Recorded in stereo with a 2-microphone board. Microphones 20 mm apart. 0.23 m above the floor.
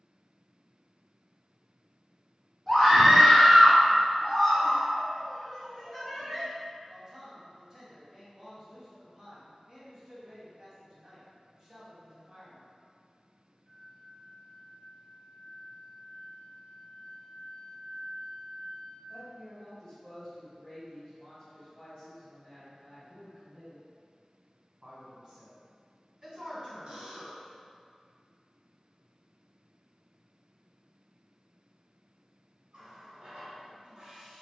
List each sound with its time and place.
2.7 s a scream: 10° right (ahead or behind), 1.5 m
6.9 s a man speaking: 30° right (ahead or behind), 1.0 m
13.7 s a flute: 40° left (ahead or behind), 1.0 m
19.1 s a man speaking: 15° left (ahead or behind), 1.6 m
24.8 s a woman speaking: 35° right (ahead or behind), 2.0 m
26.9 s a buzzer: 50° right (ahead or behind), 1.1 m
32.7 s a running tap: 60° right (ahead or behind), 1.4 m